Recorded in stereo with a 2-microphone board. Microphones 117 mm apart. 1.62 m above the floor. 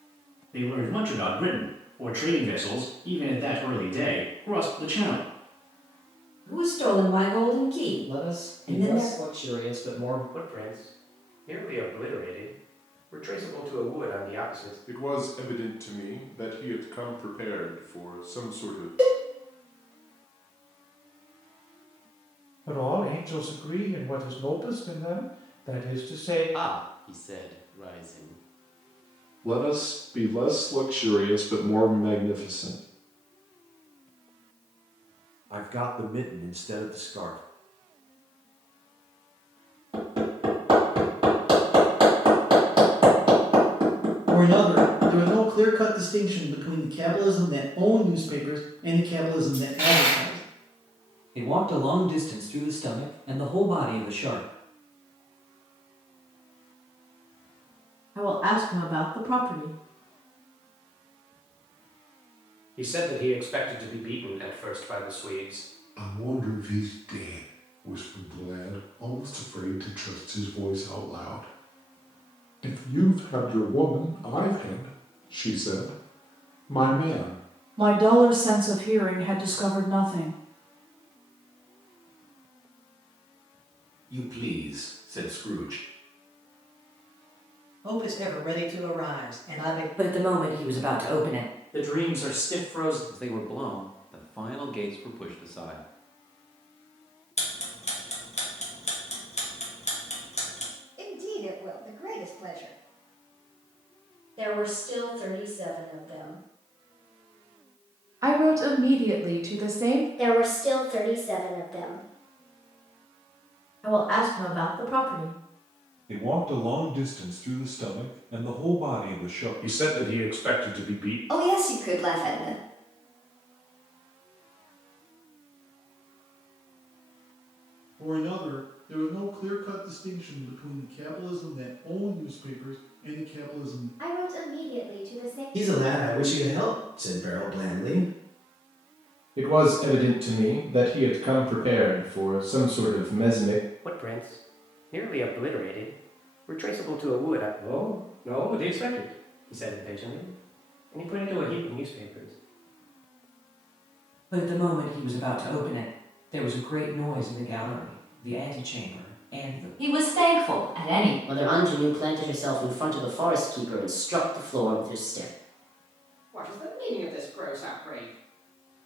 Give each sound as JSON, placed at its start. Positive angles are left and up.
{"t": 0.5, "sound": "a man speaking", "side_deg": -15, "distance_m": 1.4}
{"t": 6.5, "sound": "a woman speaking", "side_deg": 50, "distance_m": 1.0}
{"t": 8.1, "sound": "a man speaking", "side_deg": -80, "distance_m": 0.8}
{"t": 10.3, "sound": "a man speaking", "side_deg": -10, "distance_m": 1.2}
{"t": 14.9, "sound": "a man speaking", "side_deg": 25, "distance_m": 0.6}
{"t": 19.0, "sound": "a cowbell", "side_deg": -10, "distance_m": 1.0}
{"t": 22.7, "sound": "a man speaking", "side_deg": 30, "distance_m": 0.7}
{"t": 26.5, "sound": "a woman speaking", "side_deg": 5, "distance_m": 0.5}
{"t": 29.4, "sound": "a man speaking", "side_deg": -10, "distance_m": 1.5}
{"t": 35.5, "sound": "a man speaking", "side_deg": -70, "distance_m": 0.5}
{"t": 39.9, "sound": "hammering", "side_deg": -50, "distance_m": 1.8}
{"t": 44.3, "sound": "a man speaking", "side_deg": -40, "distance_m": 0.8}
{"t": 49.5, "sound": "a dropped coin", "side_deg": -20, "distance_m": 1.1}
{"t": 51.4, "sound": "a man speaking", "side_deg": -60, "distance_m": 0.8}
{"t": 58.1, "sound": "a woman speaking", "side_deg": -20, "distance_m": 1.6}
{"t": 62.8, "sound": "a man speaking", "side_deg": -10, "distance_m": 1.0}
{"t": 66.0, "sound": "a man speaking", "side_deg": -15, "distance_m": 1.2}
{"t": 72.6, "sound": "a man speaking", "side_deg": 45, "distance_m": 0.7}
{"t": 77.8, "sound": "a woman speaking", "side_deg": -45, "distance_m": 0.6}
{"t": 84.1, "sound": "a man speaking", "side_deg": -25, "distance_m": 1.4}
{"t": 87.8, "sound": "a man speaking", "side_deg": -55, "distance_m": 1.6}
{"t": 90.0, "sound": "a woman speaking", "side_deg": -15, "distance_m": 0.7}
{"t": 91.7, "sound": "a man speaking", "side_deg": 20, "distance_m": 1.0}
{"t": 93.1, "sound": "a man speaking", "side_deg": 5, "distance_m": 0.6}
{"t": 97.4, "sound": "ticking", "side_deg": 75, "distance_m": 0.6}
{"t": 101.0, "sound": "a woman speaking", "side_deg": -25, "distance_m": 0.7}
{"t": 104.4, "sound": "a woman speaking", "side_deg": -50, "distance_m": 1.5}
{"t": 108.2, "sound": "a woman speaking", "side_deg": -30, "distance_m": 0.5}
{"t": 110.2, "sound": "a woman speaking", "side_deg": 0, "distance_m": 1.0}
{"t": 113.8, "sound": "a woman speaking", "side_deg": 5, "distance_m": 1.4}
{"t": 116.1, "sound": "a man speaking", "side_deg": -80, "distance_m": 0.6}
{"t": 119.6, "sound": "a man speaking", "side_deg": -15, "distance_m": 1.3}
{"t": 121.3, "sound": "a woman speaking", "side_deg": -5, "distance_m": 1.0}
{"t": 128.0, "sound": "a man speaking", "side_deg": -65, "distance_m": 1.0}
{"t": 134.0, "sound": "a woman speaking", "side_deg": -35, "distance_m": 1.2}
{"t": 135.5, "sound": "a man speaking", "side_deg": -50, "distance_m": 0.9}
{"t": 139.4, "sound": "a man speaking", "side_deg": -60, "distance_m": 0.5}
{"t": 143.8, "sound": "a man speaking", "side_deg": 15, "distance_m": 0.5}
{"t": 147.6, "sound": "a man speaking", "side_deg": -5, "distance_m": 1.3}
{"t": 154.3, "sound": "a woman speaking", "side_deg": 35, "distance_m": 1.2}
{"t": 159.8, "sound": "a woman speaking", "side_deg": -55, "distance_m": 1.6}
{"t": 161.3, "sound": "a woman speaking", "side_deg": -35, "distance_m": 0.9}
{"t": 166.3, "sound": "a man speaking", "side_deg": -20, "distance_m": 1.3}